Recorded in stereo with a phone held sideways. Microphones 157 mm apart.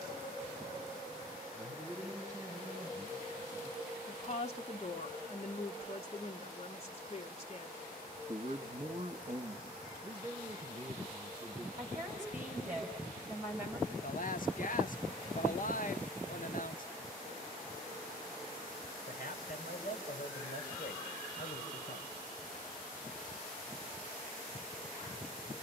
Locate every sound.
1.5 s a man speaking: 30° right (ahead or behind), 3 m; by 3.8 s 20° right (ahead or behind), 5 m
4.1 s a woman speaking: 40° left (ahead or behind), 1.8 m
8.3 s a man speaking: 40° right (ahead or behind), 1.8 m
10.0 s a man speaking: 35° right (ahead or behind), 1.0 m
11.8 s a woman speaking: 15° right (ahead or behind), 5 m
13.9 s a woman speaking: 60° left (ahead or behind), 0.5 m
19.1 s a man speaking: 55° left (ahead or behind), 4 m